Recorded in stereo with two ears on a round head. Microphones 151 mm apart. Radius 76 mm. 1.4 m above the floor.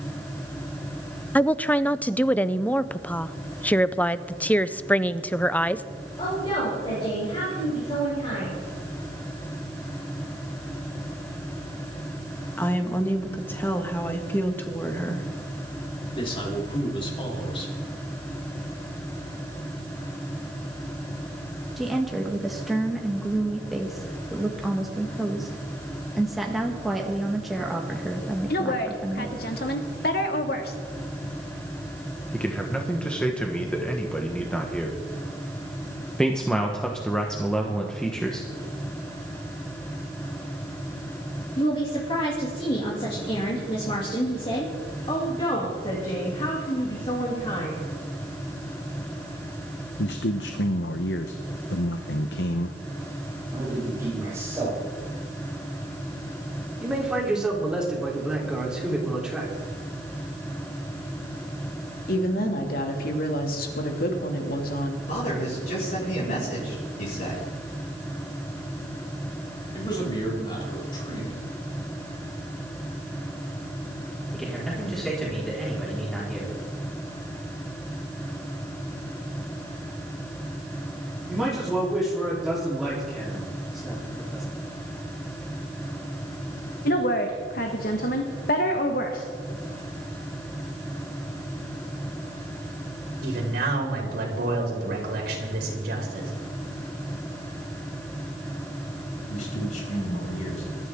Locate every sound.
1.4 s a woman speaking: 10° left (ahead or behind), 0.5 m
6.2 s a woman speaking: 30° left (ahead or behind), 8 m
12.6 s a woman speaking: 15° left (ahead or behind), 1.6 m
16.1 s a man speaking: 35° left (ahead or behind), 3.5 m
21.8 s a woman speaking: centre (ahead or behind), 1.4 m
28.5 s a woman speaking: 65° left (ahead or behind), 2 m
32.3 s a man speaking: 5° left (ahead or behind), 1.5 m
36.2 s a man speaking: 5° left (ahead or behind), 1.0 m
41.6 s a woman speaking: 30° left (ahead or behind), 2.5 m
45.1 s a woman speaking: 30° left (ahead or behind), 3 m
50.0 s a man speaking: 75° left (ahead or behind), 0.9 m
53.5 s a man speaking: 15° right (ahead or behind), 8.5 m
56.8 s a man speaking: 5° right (ahead or behind), 3.5 m
62.1 s a woman speaking: 60° left (ahead or behind), 2.5 m
65.1 s a man speaking: 55° left (ahead or behind), 5 m
69.7 s a man speaking: 30° left (ahead or behind), 6 m
74.3 s a man speaking: 5° left (ahead or behind), 4.5 m
81.3 s a man speaking: centre (ahead or behind), 3.5 m
86.8 s a woman speaking: 60° left (ahead or behind), 1.4 m
93.2 s a man speaking: 65° right (ahead or behind), 5 m
99.3 s a man speaking: 50° left (ahead or behind), 6.5 m